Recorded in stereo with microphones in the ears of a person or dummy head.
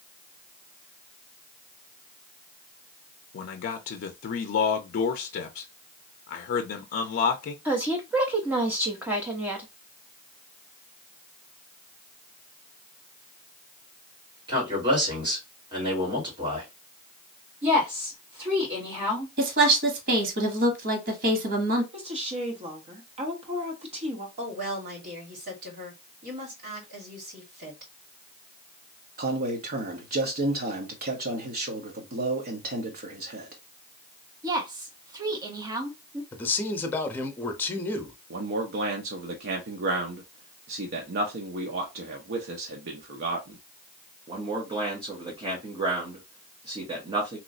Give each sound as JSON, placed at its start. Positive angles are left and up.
{"t": 3.3, "sound": "a man speaking", "side_deg": 45, "distance_m": 0.5}
{"t": 7.7, "sound": "a woman speaking", "side_deg": -5, "distance_m": 0.8}
{"t": 14.5, "sound": "a man speaking", "side_deg": -20, "distance_m": 2.5}
{"t": 17.6, "sound": "a woman speaking", "side_deg": -20, "distance_m": 2.5}
{"t": 19.4, "sound": "a woman speaking", "side_deg": -60, "distance_m": 0.9}
{"t": 21.9, "sound": "a woman speaking", "side_deg": -30, "distance_m": 1.2}
{"t": 24.4, "sound": "a woman speaking", "side_deg": -45, "distance_m": 2.0}
{"t": 29.2, "sound": "a man speaking", "side_deg": -40, "distance_m": 1.0}
{"t": 34.4, "sound": "a woman speaking", "side_deg": -15, "distance_m": 0.7}
{"t": 36.3, "sound": "a man speaking", "side_deg": 10, "distance_m": 0.6}
{"t": 38.3, "sound": "a man speaking", "side_deg": -50, "distance_m": 0.6}
{"t": 44.3, "sound": "a man speaking", "side_deg": -20, "distance_m": 1.0}